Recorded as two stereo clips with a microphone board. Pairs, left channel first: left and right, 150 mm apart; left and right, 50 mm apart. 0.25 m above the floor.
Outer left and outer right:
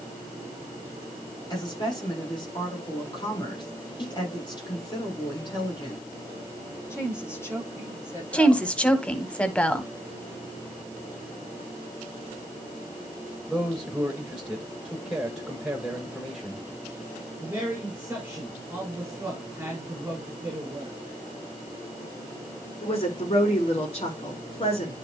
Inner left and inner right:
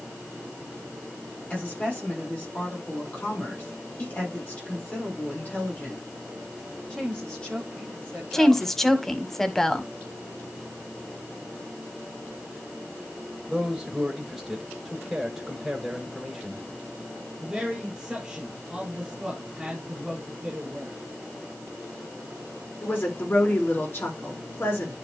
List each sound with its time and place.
1.5 s a woman speaking: 30° left (ahead or behind), 7.5 m
6.9 s a woman speaking: 20° left (ahead or behind), 8 m
8.3 s a woman speaking: 10° left (ahead or behind), 1.3 m
13.5 s a man speaking: centre (ahead or behind), 8 m
17.4 s a man speaking: 15° right (ahead or behind), 6.5 m
22.8 s a woman speaking: 45° left (ahead or behind), 4 m